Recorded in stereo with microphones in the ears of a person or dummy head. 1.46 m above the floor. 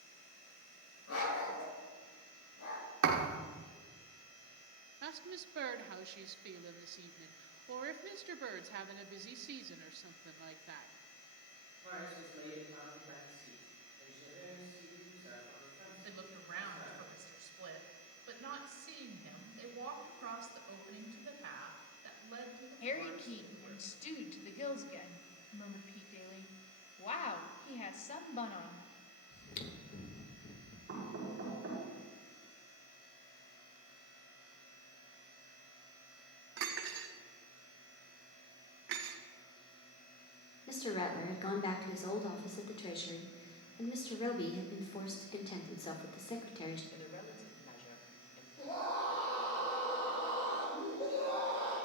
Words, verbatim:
Ask Miss Bird how she's feeling this evening, or if Mister Bird's having a busy season or something like that. Horace was laid upon the back seat. They looked around for Mister Split, but not seeing him, they walked across the opening to the path that led to the Harry Keaton and stewed to the gills again, murmured Pete Daly. Wow, he has some bun on. Mister Rattler had gone back to his old office at the Treasury, and Mister Roby had been forced to content himself with the secretary's in a relative measure.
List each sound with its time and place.
1.1 s a dog barking: 80° left, 7.5 m; by 2.9 s 70° left (ahead or behind), 7 m
3.0 s a thud: 70° right (ahead or behind), 2 m
5.0 s a woman speaking: 55° right (ahead or behind), 0.8 m
11.8 s a man speaking: 40° right (ahead or behind), 6.5 m
16.0 s a woman speaking: 70° right (ahead or behind), 2.5 m
22.8 s a woman speaking: 45° left (ahead or behind), 1.5 m
29.3 s chewing: 55° left (ahead or behind), 1.4 m
30.9 s knocking: 55° right (ahead or behind), 7.5 m
36.6 s cutlery clinking: 65° right (ahead or behind), 1.3 m
40.7 s a woman speaking: 20° left (ahead or behind), 1.4 m
46.9 s a woman speaking: 50° left (ahead or behind), 2 m
48.6 s a scream: 20° left (ahead or behind), 7 m